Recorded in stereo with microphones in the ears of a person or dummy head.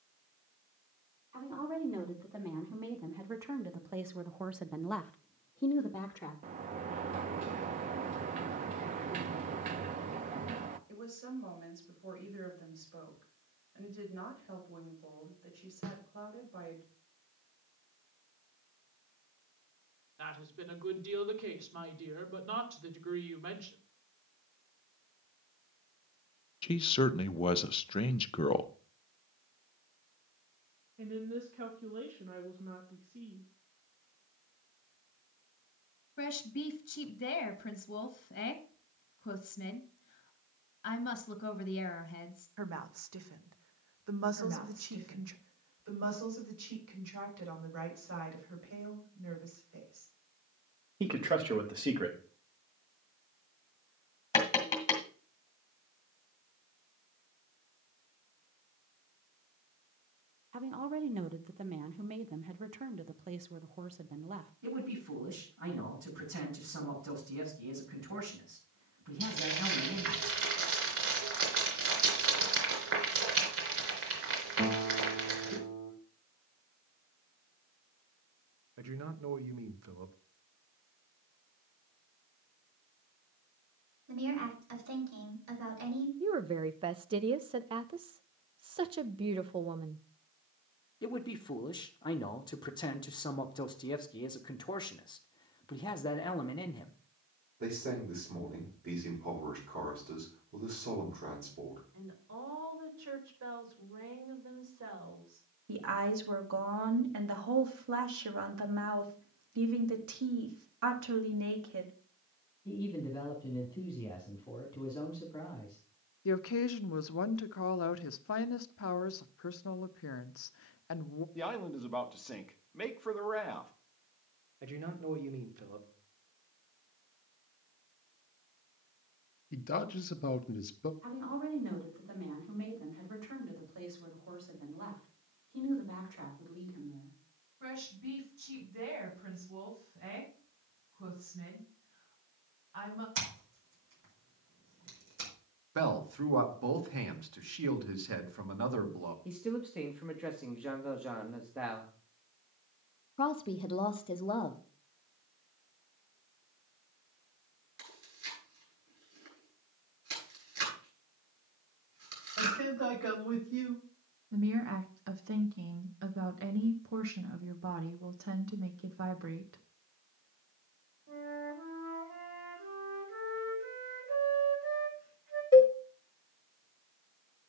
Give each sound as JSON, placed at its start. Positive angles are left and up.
{"t": 1.3, "sound": "a woman speaking", "side_deg": -20, "distance_m": 3.5}
{"t": 6.4, "sound": "a sliding door", "side_deg": -35, "distance_m": 0.5}
{"t": 10.9, "sound": "a woman speaking", "side_deg": -65, "distance_m": 6.0}
{"t": 15.8, "sound": "a snare drum", "side_deg": -65, "distance_m": 1.2}
{"t": 20.2, "sound": "a woman speaking", "side_deg": -65, "distance_m": 2.5}
{"t": 26.6, "sound": "a man speaking", "side_deg": 30, "distance_m": 0.5}
{"t": 31.0, "sound": "a woman speaking", "side_deg": -40, "distance_m": 1.6}
{"t": 36.2, "sound": "a woman speaking", "side_deg": 45, "distance_m": 1.1}
{"t": 42.6, "sound": "a woman speaking", "side_deg": -75, "distance_m": 1.1}
{"t": 44.4, "sound": "a woman speaking", "side_deg": -80, "distance_m": 5.0}
{"t": 51.0, "sound": "a man speaking", "side_deg": -25, "distance_m": 1.7}
{"t": 54.3, "sound": "tapping", "side_deg": 20, "distance_m": 1.9}
{"t": 60.5, "sound": "a woman speaking", "side_deg": -35, "distance_m": 0.7}
{"t": 64.6, "sound": "a man speaking", "side_deg": -80, "distance_m": 7.5}
{"t": 69.2, "sound": "frying", "side_deg": -70, "distance_m": 3.5}
{"t": 74.6, "sound": "a guitar", "side_deg": -35, "distance_m": 2.5}
{"t": 78.8, "sound": "a man speaking", "side_deg": -80, "distance_m": 1.0}
{"t": 84.1, "sound": "a woman speaking", "side_deg": -85, "distance_m": 5.0}
{"t": 86.2, "sound": "a woman speaking", "side_deg": -30, "distance_m": 0.5}
{"t": 91.0, "sound": "a man speaking", "side_deg": 20, "distance_m": 0.9}
{"t": 97.6, "sound": "a man speaking", "side_deg": -50, "distance_m": 5.0}
{"t": 101.9, "sound": "a woman speaking", "side_deg": -85, "distance_m": 4.0}
{"t": 105.7, "sound": "a woman speaking", "side_deg": -70, "distance_m": 2.0}
{"t": 112.7, "sound": "a man speaking", "side_deg": 15, "distance_m": 2.5}
{"t": 116.2, "sound": "a woman speaking", "side_deg": 70, "distance_m": 0.6}
{"t": 121.3, "sound": "a man speaking", "side_deg": 0, "distance_m": 1.1}
{"t": 124.6, "sound": "a man speaking", "side_deg": -45, "distance_m": 1.6}
{"t": 129.5, "sound": "a man speaking", "side_deg": 45, "distance_m": 0.6}
{"t": 131.0, "sound": "a woman speaking", "side_deg": -85, "distance_m": 6.5}
{"t": 137.6, "sound": "a woman speaking", "side_deg": -55, "distance_m": 6.0}
{"t": 143.2, "sound": "scissors", "side_deg": -65, "distance_m": 5.0}
{"t": 145.8, "sound": "a man speaking", "side_deg": -80, "distance_m": 1.9}
{"t": 149.2, "sound": "a man speaking", "side_deg": -10, "distance_m": 1.2}
{"t": 153.2, "sound": "a woman speaking", "side_deg": 25, "distance_m": 0.6}
{"t": 157.8, "sound": "chewing", "side_deg": -80, "distance_m": 8.0}
{"t": 162.4, "sound": "a man speaking", "side_deg": -80, "distance_m": 6.0}
{"t": 164.3, "sound": "a woman speaking", "side_deg": -70, "distance_m": 1.0}
{"t": 171.1, "sound": "a flute", "side_deg": -85, "distance_m": 5.0}
{"t": 175.5, "sound": "a cowbell", "side_deg": 15, "distance_m": 1.6}